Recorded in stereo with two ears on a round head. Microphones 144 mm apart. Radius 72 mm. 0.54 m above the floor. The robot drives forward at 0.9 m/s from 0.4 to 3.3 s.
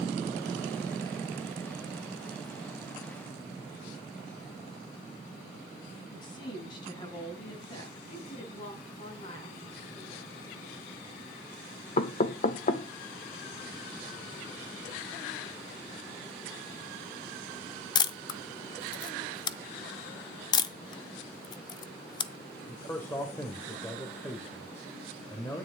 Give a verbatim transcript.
Seems to have all the effect. You did walk one mile. First off things, the double patience. And knowing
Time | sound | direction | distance
6.1 | a woman speaking | 30° left (ahead or behind) | 5 m
8.1 | a woman speaking | 40° left (ahead or behind) | 5.5 m
12.0 | knocking | 45° left (ahead or behind) | 1.0 m
17.9 | a camera shutter | 25° left (ahead or behind) | 0.5 m
22.7 | a man speaking | 15° left (ahead or behind) | 2 m